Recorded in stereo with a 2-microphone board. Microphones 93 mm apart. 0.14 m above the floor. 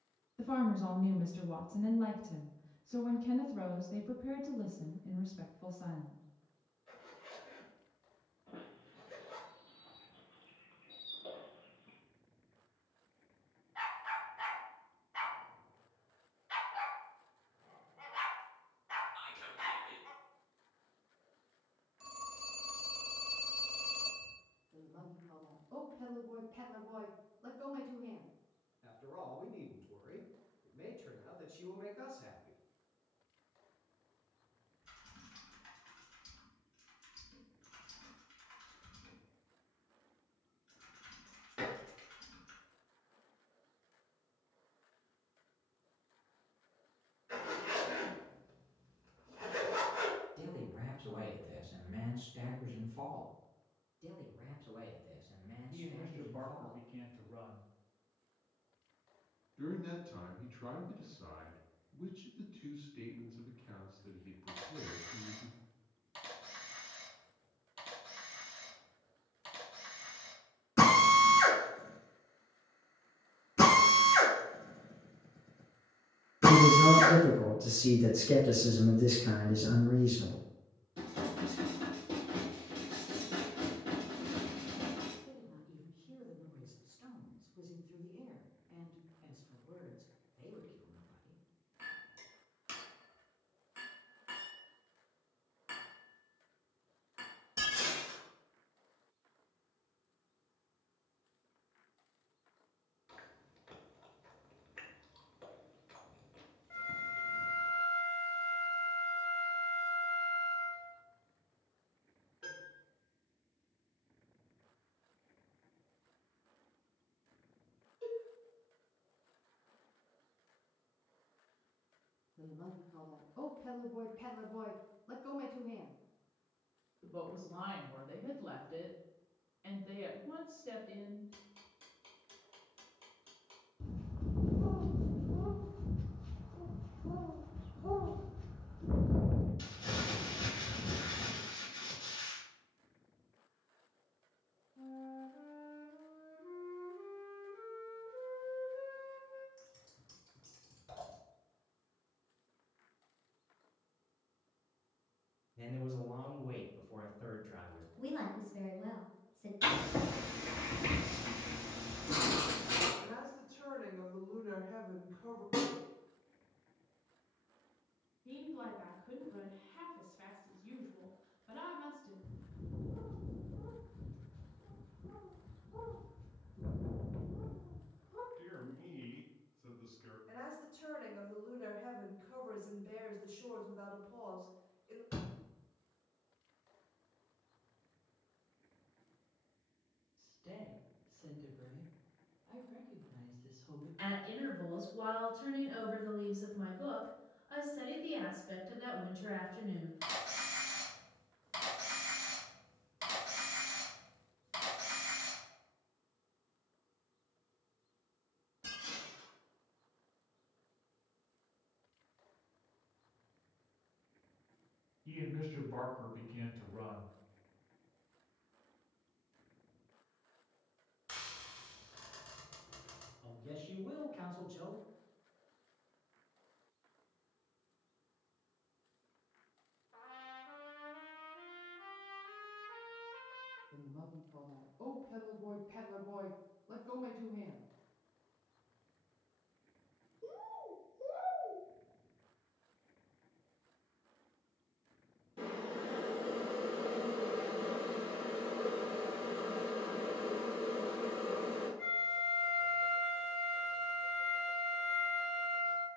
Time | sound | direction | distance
0.4 | a woman speaking | 20° left (ahead or behind) | 1.3 m
6.9 | a zipper | 5° left (ahead or behind) | 0.8 m
8.5 | a squeak | 25° left (ahead or behind) | 0.9 m
13.8 | a dog barking | 10° right (ahead or behind) | 0.8 m
19.1 | whispering | centre (ahead or behind) | 1.1 m
22.0 | a phone ringing | 5° right (ahead or behind) | 0.6 m
24.7 | a woman speaking | 35° right (ahead or behind) | 1.3 m
28.8 | a man speaking | 25° right (ahead or behind) | 1.4 m
34.8 | typing on a keyboard | 10° right (ahead or behind) | 1.5 m
41.6 | dishes clattering | 10° right (ahead or behind) | 0.8 m
47.3 | a zipper | 25° right (ahead or behind) | 1.5 m
50.4 | a man speaking | 45° right (ahead or behind) | 2.0 m
54.0 | a man speaking | 30° right (ahead or behind) | 1.5 m
55.7 | a man speaking | 30° right (ahead or behind) | 1.5 m
59.6 | a man speaking | 10° right (ahead or behind) | 1.0 m
64.5 | a camera shutter | 70° right (ahead or behind) | 0.9 m
70.8 | a drill | 25° left (ahead or behind) | 1.2 m
76.4 | a man speaking | 25° left (ahead or behind) | 1.2 m
81.0 | dishes clattering | 55° right (ahead or behind) | 1.4 m
85.2 | a woman speaking | 15° right (ahead or behind) | 1.5 m
91.8 | a clink | 25° right (ahead or behind) | 0.8 m
97.6 | dishes clattering | 30° right (ahead or behind) | 1.3 m
103.1 | chewing | 10° right (ahead or behind) | 0.6 m
106.7 | a flute | 25° left (ahead or behind) | 0.7 m
112.4 | a piano | 10° right (ahead or behind) | 1.6 m
118.0 | a cowbell | 75° right (ahead or behind) | 1.4 m
122.4 | a woman speaking | centre (ahead or behind) | 1.6 m
127.0 | a woman speaking | 25° right (ahead or behind) | 2.0 m
131.3 | ticking | 75° right (ahead or behind) | 1.1 m
133.8 | a bird | 10° left (ahead or behind) | 0.5 m
139.6 | crumpling | 50° left (ahead or behind) | 0.6 m
144.8 | a flute | 45° left (ahead or behind) | 0.7 m
149.6 | scissors | 45° right (ahead or behind) | 1.6 m
155.6 | a man speaking | 5° left (ahead or behind) | 1.1 m
158.0 | a woman speaking | 15° left (ahead or behind) | 1.4 m
159.6 | writing | 35° right (ahead or behind) | 1.5 m
163.0 | a woman speaking | 40° right (ahead or behind) | 1.8 m
165.5 | a snare drum | 25° left (ahead or behind) | 1.0 m
168.2 | a woman speaking | 10° left (ahead or behind) | 1.2 m
172.2 | a bird | 15° left (ahead or behind) | 1.5 m
178.4 | a man speaking | 5° left (ahead or behind) | 1.2 m
180.3 | a woman speaking | 20° right (ahead or behind) | 1.3 m
185.1 | a door slam | 25° left (ahead or behind) | 1.3 m
190.2 | a woman speaking | 20° right (ahead or behind) | 1.8 m
194.0 | a woman speaking | 40° right (ahead or behind) | 2.0 m
200.0 | a camera shutter | 35° right (ahead or behind) | 1.3 m
208.6 | dishes clattering | 35° right (ahead or behind) | 1.3 m
215.1 | a man speaking | 55° right (ahead or behind) | 1.7 m
221.1 | frying | 15° left (ahead or behind) | 0.6 m
223.2 | a man speaking | 10° left (ahead or behind) | 1.2 m
229.9 | a trumpet | 45° left (ahead or behind) | 0.5 m
233.7 | a woman speaking | 40° right (ahead or behind) | 1.6 m
240.2 | a bird | 35° left (ahead or behind) | 0.6 m
245.4 | boiling | 65° right (ahead or behind) | 1.0 m
251.8 | a flute | 10° left (ahead or behind) | 0.9 m